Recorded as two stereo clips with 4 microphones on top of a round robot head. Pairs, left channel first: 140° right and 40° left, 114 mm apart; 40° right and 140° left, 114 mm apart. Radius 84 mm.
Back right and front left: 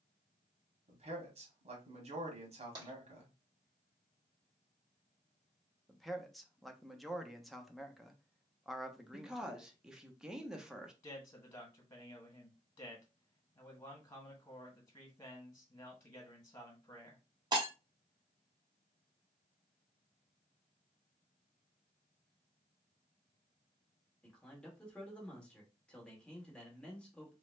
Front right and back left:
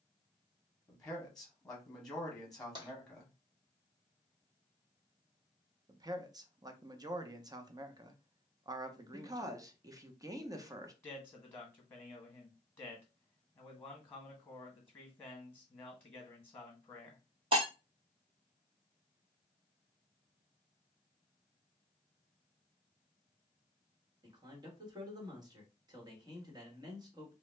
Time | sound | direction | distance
0.9 | a man speaking | 45° left | 1.4 m
2.8 | tapping | 90° left | 1.7 m
5.9 | a man speaking | 130° left | 0.6 m
9.1 | a woman speaking | 120° left | 0.7 m
11.0 | a man speaking | 105° right | 1.4 m
17.5 | breaking glass | 95° left | 1.1 m
24.2 | a man speaking | 145° left | 1.4 m